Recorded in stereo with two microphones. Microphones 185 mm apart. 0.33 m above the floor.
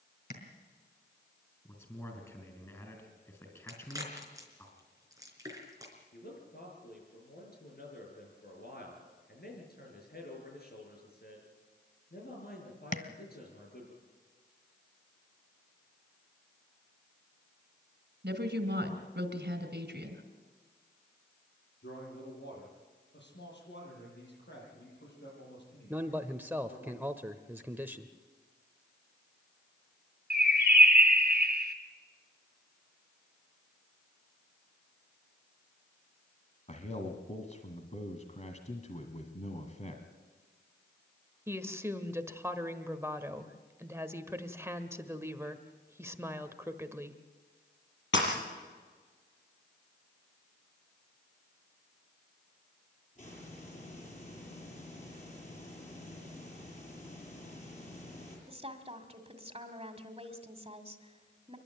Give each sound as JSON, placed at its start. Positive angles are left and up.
{"t": 0.3, "sound": "tapping", "side_deg": 60, "distance_m": 3.5}
{"t": 1.6, "sound": "a man speaking", "side_deg": 15, "distance_m": 4.0}
{"t": 3.7, "sound": "a crack", "side_deg": -20, "distance_m": 4.5}
{"t": 6.1, "sound": "a man speaking", "side_deg": 60, "distance_m": 6.5}
{"t": 12.9, "sound": "tapping", "side_deg": 40, "distance_m": 1.0}
{"t": 18.2, "sound": "a woman speaking", "side_deg": -70, "distance_m": 2.5}
{"t": 21.8, "sound": "a man speaking", "side_deg": 75, "distance_m": 8.5}
{"t": 25.9, "sound": "a man speaking", "side_deg": -10, "distance_m": 0.8}
{"t": 30.3, "sound": "a bird", "side_deg": -60, "distance_m": 2.0}
{"t": 36.7, "sound": "a man speaking", "side_deg": 40, "distance_m": 1.9}
{"t": 41.5, "sound": "a woman speaking", "side_deg": -15, "distance_m": 1.2}
{"t": 48.1, "sound": "breaking glass", "side_deg": 85, "distance_m": 5.5}
{"t": 53.1, "sound": "a hiss", "side_deg": 40, "distance_m": 8.0}
{"t": 58.5, "sound": "a woman speaking", "side_deg": -35, "distance_m": 1.9}